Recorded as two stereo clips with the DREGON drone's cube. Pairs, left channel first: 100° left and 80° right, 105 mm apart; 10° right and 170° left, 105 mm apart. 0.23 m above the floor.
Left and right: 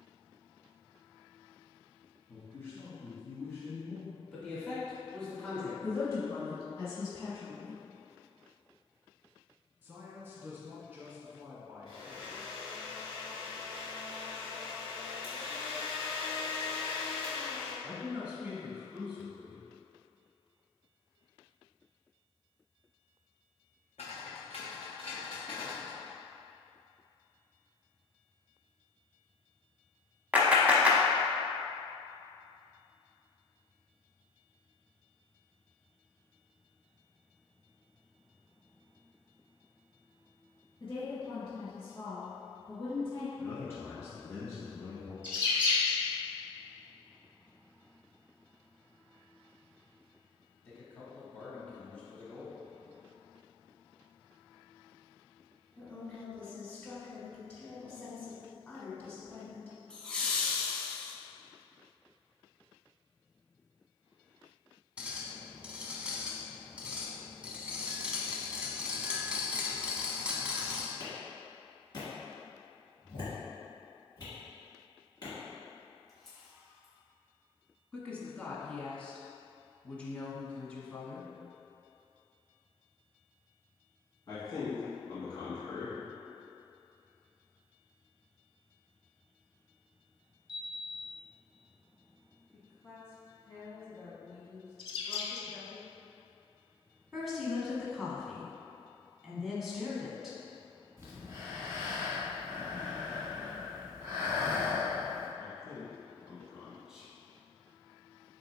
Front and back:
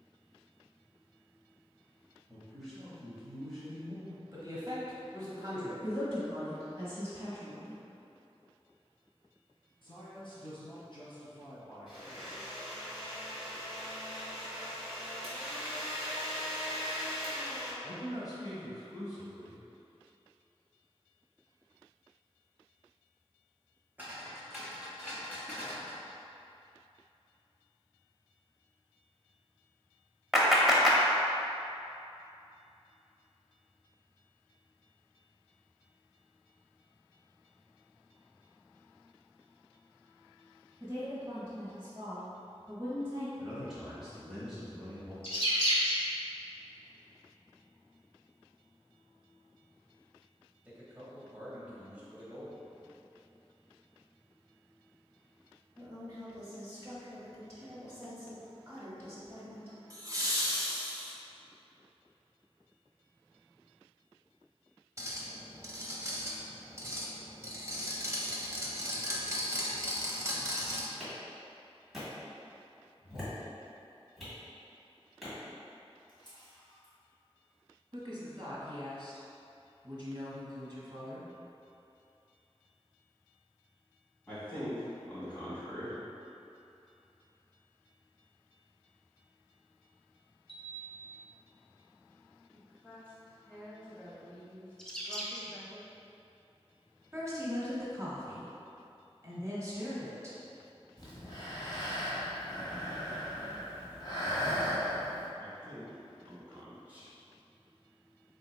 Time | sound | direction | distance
2.3 | a man speaking | 75° left | 1.0 m
4.3 | a man speaking | 170° left | 1.1 m
5.8 | a woman speaking | 120° left | 1.6 m
9.8 | a man speaking | 10° right | 1.9 m
11.9 | a blender | 80° left | 1.8 m
17.8 | a man speaking | 15° right | 1.5 m
24.0 | footsteps | 95° left | 1.1 m
30.3 | a clap | 105° right | 0.7 m
40.8 | a woman speaking | 115° left | 1.7 m
43.4 | a man speaking | 85° left | 1.1 m
45.2 | a bird | 5° right | 1.3 m
50.6 | a man speaking | 130° left | 1.0 m
55.8 | a woman speaking | 140° left | 1.1 m
59.9 | laughter | 170° left | 1.1 m
65.0 | a clink | 150° right | 0.6 m
71.0 | a clap | 80° left | 1.9 m
76.1 | a camera shutter | 10° left | 2.0 m
77.9 | a woman speaking | 165° left | 1.2 m
84.3 | a man speaking | 65° left | 1.8 m
90.5 | a chime | 5° left | 0.9 m
92.5 | a woman speaking | 55° left | 1.2 m
94.8 | a bird | 70° left | 0.5 m
97.1 | a woman speaking | 170° right | 1.2 m
101.0 | breathing | 30° right | 1.2 m
105.4 | a man speaking | 130° left | 1.5 m
106.9 | whispering | 155° right | 1.0 m